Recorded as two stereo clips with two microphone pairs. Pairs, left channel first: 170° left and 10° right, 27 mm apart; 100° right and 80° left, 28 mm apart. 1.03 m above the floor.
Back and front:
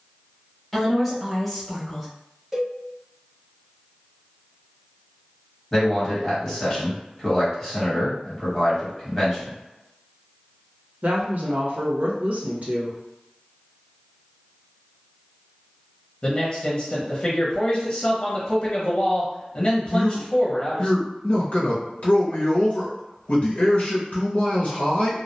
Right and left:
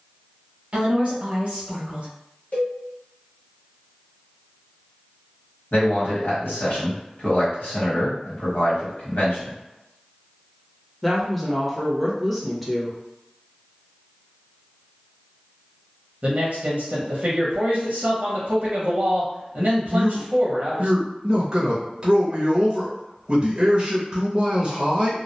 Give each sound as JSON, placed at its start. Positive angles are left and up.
{"t": 0.7, "sound": "a woman speaking", "azimuth_deg": 90, "distance_m": 1.0}
{"t": 2.5, "sound": "a cowbell", "azimuth_deg": -95, "distance_m": 1.4}
{"t": 5.7, "sound": "a man speaking", "azimuth_deg": -105, "distance_m": 1.2}
{"t": 11.0, "sound": "a woman speaking", "azimuth_deg": -10, "distance_m": 0.7}
{"t": 16.2, "sound": "a man speaking", "azimuth_deg": 115, "distance_m": 0.7}
{"t": 19.9, "sound": "a man speaking", "azimuth_deg": 140, "distance_m": 0.6}